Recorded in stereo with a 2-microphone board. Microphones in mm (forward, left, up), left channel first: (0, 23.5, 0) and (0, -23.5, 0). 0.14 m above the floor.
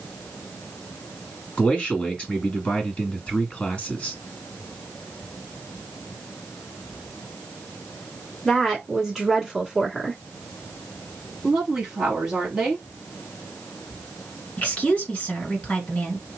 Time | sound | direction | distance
1.6 | a man speaking | 25° left (ahead or behind) | 1.4 m
8.4 | a woman speaking | 10° right (ahead or behind) | 1.3 m
11.4 | a woman speaking | 15° right (ahead or behind) | 2.5 m
14.6 | a woman speaking | 30° left (ahead or behind) | 1.9 m